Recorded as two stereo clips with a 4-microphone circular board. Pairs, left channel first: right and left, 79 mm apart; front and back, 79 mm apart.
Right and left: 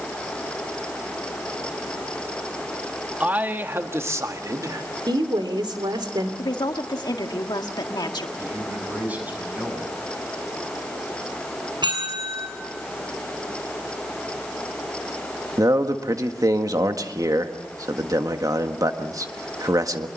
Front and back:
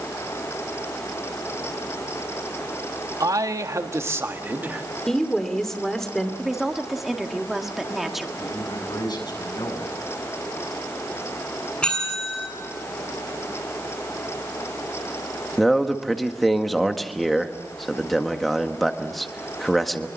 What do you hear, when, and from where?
3.2 s a man speaking: 155° left, 1.7 m; by 4.9 s 115° left, 1.7 m
5.1 s a woman speaking: 85° left, 2.5 m
6.4 s a woman speaking: 95° right, 1.8 m
8.4 s a man speaking: 20° left, 8 m
11.8 s a bell: 75° left, 7.5 m
15.6 s a man speaking: 90° left, 1.5 m